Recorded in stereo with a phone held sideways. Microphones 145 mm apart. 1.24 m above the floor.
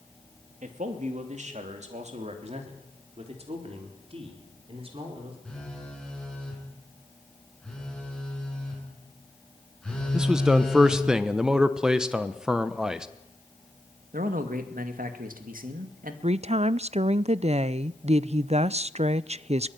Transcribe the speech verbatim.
A full view of this shutter is also represented, with its opening D in the small little. This was done first thing, and the motor placed on firm ice. There are no great manufactories to be seen, and three times during the day did he thus stretch his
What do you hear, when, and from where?
0.6 s a man speaking: 60° right (ahead or behind), 2.5 m; by 5.3 s 40° right (ahead or behind), 4.5 m
5.5 s a phone buzzing: 5° left (ahead or behind), 7 m
10.1 s a man speaking: 5° right (ahead or behind), 1.1 m
14.1 s a man speaking: 75° right (ahead or behind), 2.5 m
16.2 s a woman speaking: 50° right (ahead or behind), 0.5 m